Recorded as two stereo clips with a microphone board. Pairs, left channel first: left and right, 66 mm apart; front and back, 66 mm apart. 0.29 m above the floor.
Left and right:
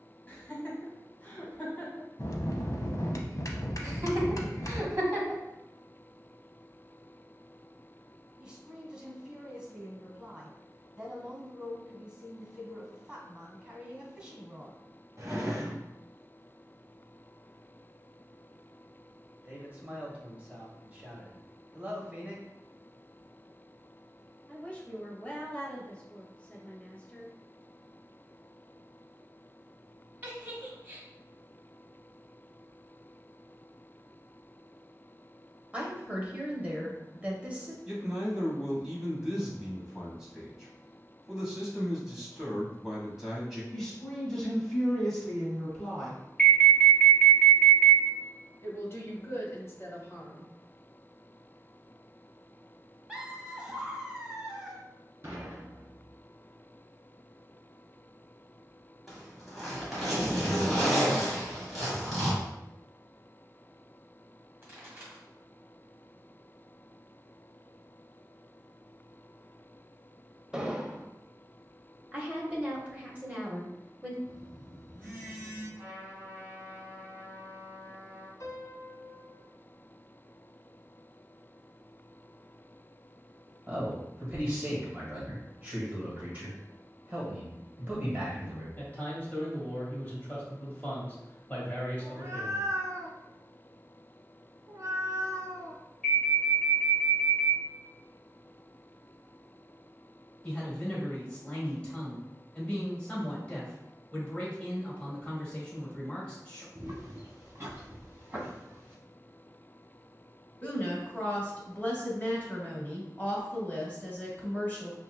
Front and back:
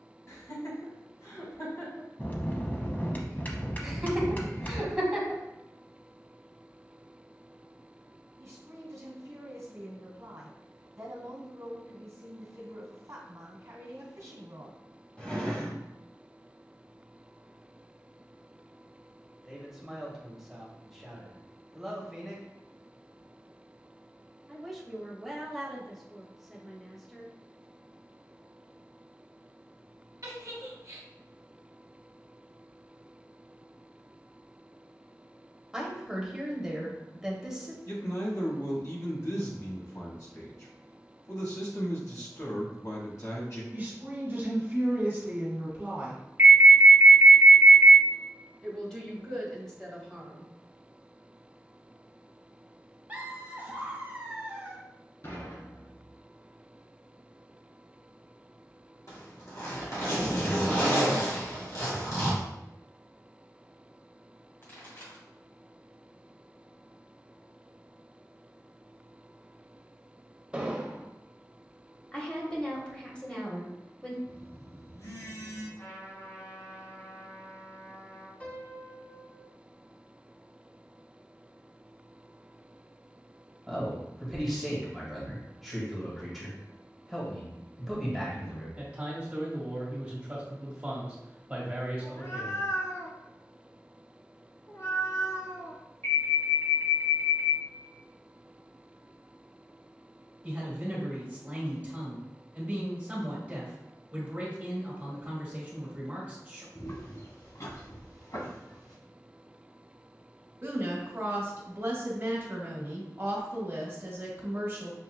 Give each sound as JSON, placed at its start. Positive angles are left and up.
{"t": 0.3, "sound": "laughter", "azimuth_deg": 25, "distance_m": 1.9}
{"t": 2.2, "sound": "a bell", "azimuth_deg": 60, "distance_m": 0.6}
{"t": 3.8, "sound": "laughter", "azimuth_deg": -100, "distance_m": 1.1}
{"t": 8.4, "sound": "a woman speaking", "azimuth_deg": -160, "distance_m": 1.5}
{"t": 15.2, "sound": "a drawer", "azimuth_deg": -65, "distance_m": 1.1}
{"t": 19.4, "sound": "a man speaking", "azimuth_deg": -100, "distance_m": 1.0}
{"t": 24.5, "sound": "a woman speaking", "azimuth_deg": 90, "distance_m": 0.9}
{"t": 30.2, "sound": "a giggle", "azimuth_deg": -145, "distance_m": 1.0}
{"t": 35.7, "sound": "a woman speaking", "azimuth_deg": -115, "distance_m": 0.9}
{"t": 37.9, "sound": "a man speaking", "azimuth_deg": -10, "distance_m": 1.7}
{"t": 43.7, "sound": "a woman speaking", "azimuth_deg": 165, "distance_m": 1.7}
{"t": 46.4, "sound": "an alarm", "azimuth_deg": 150, "distance_m": 1.0}
{"t": 48.6, "sound": "a woman speaking", "azimuth_deg": 75, "distance_m": 1.1}
{"t": 53.1, "sound": "laughter", "azimuth_deg": -155, "distance_m": 1.0}
{"t": 55.2, "sound": "dishes clattering", "azimuth_deg": -40, "distance_m": 2.0}
{"t": 59.1, "sound": "a zipper", "azimuth_deg": -5, "distance_m": 1.9}
{"t": 64.6, "sound": "a pop", "azimuth_deg": -40, "distance_m": 1.8}
{"t": 70.5, "sound": "an explosion", "azimuth_deg": -145, "distance_m": 0.6}
{"t": 72.1, "sound": "a woman speaking", "azimuth_deg": -50, "distance_m": 1.1}
{"t": 74.3, "sound": "a phone buzzing", "azimuth_deg": -30, "distance_m": 1.8}
{"t": 75.8, "sound": "a trumpet", "azimuth_deg": -35, "distance_m": 1.6}
{"t": 78.4, "sound": "a piano", "azimuth_deg": 65, "distance_m": 0.9}
{"t": 83.7, "sound": "a man speaking", "azimuth_deg": -85, "distance_m": 1.3}
{"t": 88.8, "sound": "a man speaking", "azimuth_deg": 125, "distance_m": 1.7}
{"t": 92.0, "sound": "a cat meowing", "azimuth_deg": -45, "distance_m": 0.7}
{"t": 96.0, "sound": "an alarm", "azimuth_deg": 0, "distance_m": 1.9}
{"t": 100.4, "sound": "a man speaking", "azimuth_deg": 150, "distance_m": 1.4}
{"t": 106.8, "sound": "footsteps", "azimuth_deg": -45, "distance_m": 1.5}
{"t": 110.6, "sound": "a woman speaking", "azimuth_deg": 135, "distance_m": 1.2}